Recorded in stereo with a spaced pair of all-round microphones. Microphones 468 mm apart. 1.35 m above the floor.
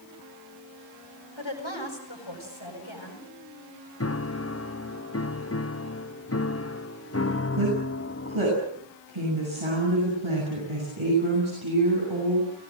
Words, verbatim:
But at last the horse said again, "Clip, clip," came the sound of the planter as Abram's dear old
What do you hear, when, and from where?
1.4 s a woman speaking: 60° left (ahead or behind), 9 m
4.0 s a piano: 30° left (ahead or behind), 0.8 m
7.5 s a woman speaking: 90° right, 8.5 m